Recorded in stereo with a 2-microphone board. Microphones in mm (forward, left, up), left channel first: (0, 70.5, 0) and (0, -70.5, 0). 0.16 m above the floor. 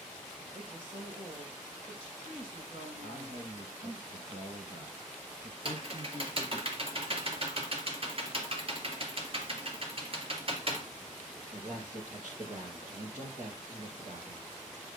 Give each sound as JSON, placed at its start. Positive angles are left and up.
{"t": 0.5, "sound": "a woman speaking", "side_deg": -65, "distance_m": 5.0}
{"t": 3.0, "sound": "a man speaking", "side_deg": -45, "distance_m": 3.0}
{"t": 5.7, "sound": "typing on a keyboard", "side_deg": -45, "distance_m": 2.0}
{"t": 11.5, "sound": "a man speaking", "side_deg": -70, "distance_m": 5.5}